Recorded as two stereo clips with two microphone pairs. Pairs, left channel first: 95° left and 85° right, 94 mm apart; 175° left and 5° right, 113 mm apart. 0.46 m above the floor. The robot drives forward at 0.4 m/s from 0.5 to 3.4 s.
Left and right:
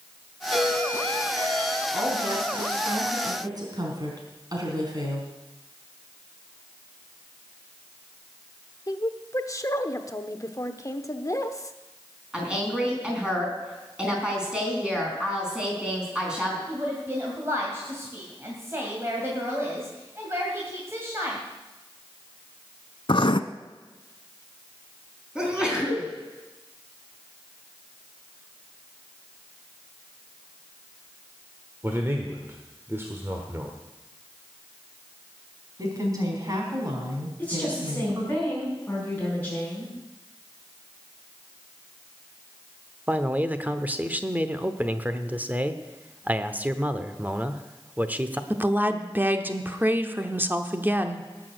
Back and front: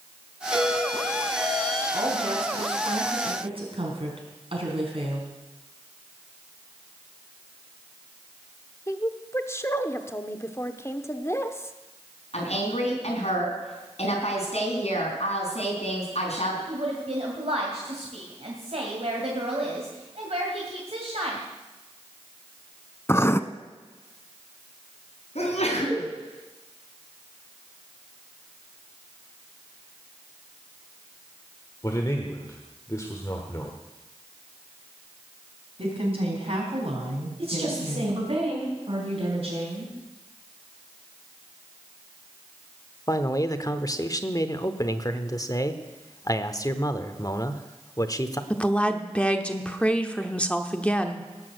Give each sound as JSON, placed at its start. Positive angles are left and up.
{"t": 0.5, "sound": "a doorbell", "azimuth_deg": -95, "distance_m": 5.0}
{"t": 1.9, "sound": "a woman speaking", "azimuth_deg": -35, "distance_m": 4.5}
{"t": 8.9, "sound": "a woman speaking", "azimuth_deg": 125, "distance_m": 0.8}
{"t": 12.3, "sound": "a woman speaking", "azimuth_deg": -165, "distance_m": 4.5}
{"t": 16.7, "sound": "a woman speaking", "azimuth_deg": -25, "distance_m": 2.5}
{"t": 23.1, "sound": "writing", "azimuth_deg": 110, "distance_m": 0.6}
{"t": 25.4, "sound": "a sneeze", "azimuth_deg": -165, "distance_m": 4.5}
{"t": 31.8, "sound": "a man speaking", "azimuth_deg": -135, "distance_m": 1.3}
{"t": 35.8, "sound": "a woman speaking", "azimuth_deg": -35, "distance_m": 4.0}
{"t": 37.4, "sound": "a woman speaking", "azimuth_deg": 20, "distance_m": 5.5}
{"t": 43.1, "sound": "a man speaking", "azimuth_deg": -145, "distance_m": 0.9}
{"t": 48.5, "sound": "a woman speaking", "azimuth_deg": -120, "distance_m": 0.9}